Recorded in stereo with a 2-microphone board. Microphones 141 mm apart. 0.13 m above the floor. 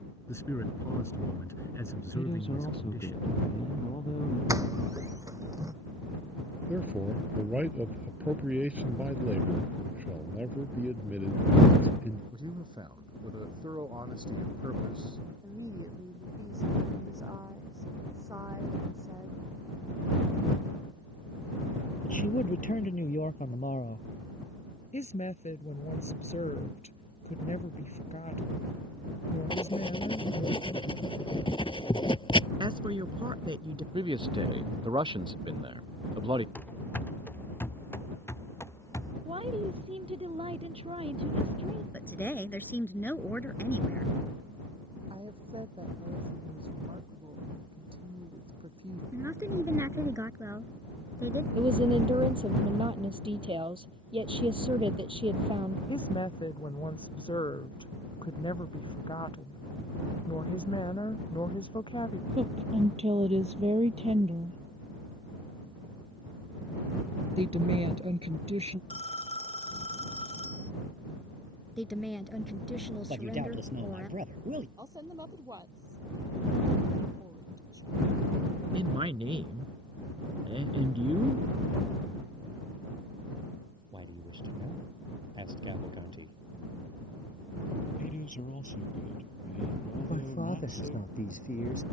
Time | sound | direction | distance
0.3 | a man speaking | 20° left (ahead or behind) | ?
2.1 | a man speaking | 40° left (ahead or behind) | ?
4.5 | a doorbell | 25° right (ahead or behind) | ?
6.7 | a man speaking | 10° right (ahead or behind) | ?
12.3 | a man speaking | 30° right (ahead or behind) | ?
15.4 | a woman speaking | 25° right (ahead or behind) | ?
22.0 | a man speaking | 65° left (ahead or behind) | ?
24.9 | a woman speaking | 55° left (ahead or behind) | ?
29.5 | writing | 35° left (ahead or behind) | ?
32.6 | a woman speaking | 35° right (ahead or behind) | ?
33.9 | a man speaking | 35° right (ahead or behind) | ?
36.5 | running footsteps | 10° left (ahead or behind) | ?
39.2 | a woman speaking | 40° right (ahead or behind) | ?
41.9 | a woman speaking | 10° left (ahead or behind) | ?
45.1 | a woman speaking | 40° right (ahead or behind) | ?
49.1 | a woman speaking | 20° right (ahead or behind) | ?
51.5 | a woman speaking | 35° right (ahead or behind) | ?
55.9 | a woman speaking | 35° left (ahead or behind) | ?
62.3 | a woman speaking | 45° right (ahead or behind) | ?
67.4 | a woman speaking | 45° right (ahead or behind) | ?
68.9 | a phone ringing | 45° left (ahead or behind) | ?
71.8 | a woman speaking | centre (ahead or behind) | ?
73.1 | a man speaking | 65° right (ahead or behind) | ?
74.8 | a woman speaking | 25° right (ahead or behind) | ?
78.7 | a man speaking | 35° right (ahead or behind) | ?
83.9 | a man speaking | 35° right (ahead or behind) | ?
88.0 | a man speaking | 65° left (ahead or behind) | ?
90.0 | a man speaking | 60° left (ahead or behind) | ?